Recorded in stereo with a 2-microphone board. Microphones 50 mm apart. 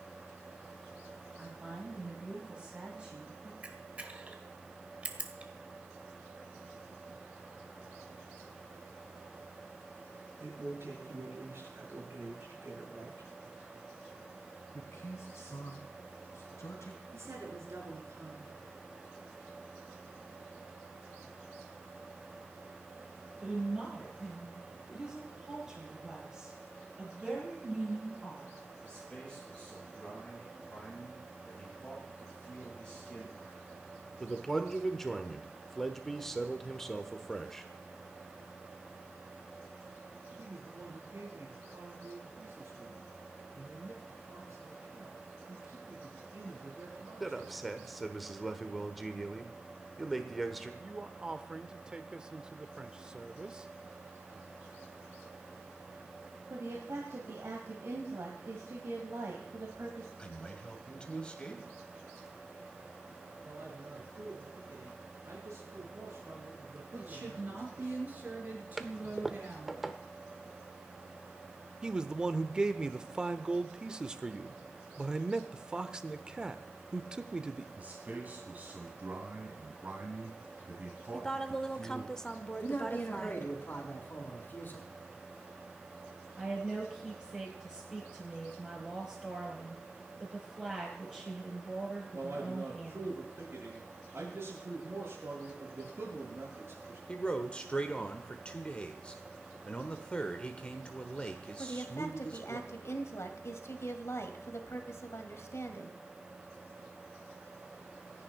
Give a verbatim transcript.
I'm finding a beautiful statue. It will take you at least a couple of days to get it right. The king's son, Georgia? He said it was double the phone. But in my opinion, it is a paltry device, a very mean art. His face was so dry and grimy that he thought he could feel his skin. With a plunge of enjoyment, Fledgeby settled himself afresh. Not upset, said Missus Leffingwell genially. You'll make the youngster. You are offering to take us into the French service? For the effect of the active intellect is to give light for the purpose. I might help you to escape. It should not be inserted too low down. He was the one who gave me the five gold pieces for you. But I met the fox and the cat, who took me to the... His face was so dry and grimy that he thought... I thought of the little compass on board the butterfly. I had no keepsake to speak to me as my lost darling, but the flag which she had embroidered with her own hand. I disapprove more strongly of the equivalent methods. He rode straight on for two days, and on the third he came to a lake as smooth as... For the effect of the active intellect is to give light for the purpose of understanding.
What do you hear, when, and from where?
1.4 s a woman speaking: 20° right (ahead or behind), 2.5 m
3.6 s a camera shutter: 25° right (ahead or behind), 1.5 m
10.4 s a man speaking: 55° right (ahead or behind), 8.5 m
14.7 s a man speaking: 65° left (ahead or behind), 3 m
17.1 s a woman speaking: 75° right (ahead or behind), 6 m
23.4 s a woman speaking: 15° right (ahead or behind), 9 m
28.8 s a man speaking: 20° left (ahead or behind), 9.5 m
34.2 s a man speaking: 5° left (ahead or behind), 1.2 m
40.4 s a man speaking: 65° right (ahead or behind), 4 m
47.2 s a man speaking: centre (ahead or behind), 1.4 m
50.8 s a man speaking: 15° right (ahead or behind), 0.8 m
56.5 s a woman speaking: 60° right (ahead or behind), 2.5 m
60.2 s a man speaking: 20° left (ahead or behind), 2.5 m
63.4 s a man speaking: 75° right (ahead or behind), 5 m
67.0 s a woman speaking: 35° right (ahead or behind), 5.5 m
68.8 s a toilet flushing: 5° right (ahead or behind), 0.9 m
71.8 s a man speaking: 15° right (ahead or behind), 0.8 m
77.8 s a man speaking: 35° right (ahead or behind), 2.5 m
81.1 s a woman speaking: 10° left (ahead or behind), 1.0 m
82.6 s a man speaking: 40° left (ahead or behind), 4 m
86.4 s a woman speaking: 15° right (ahead or behind), 8.5 m
92.1 s a man speaking: 50° right (ahead or behind), 8.5 m
97.1 s a man speaking: 20° left (ahead or behind), 1.2 m
101.6 s a woman speaking: 60° left (ahead or behind), 1.9 m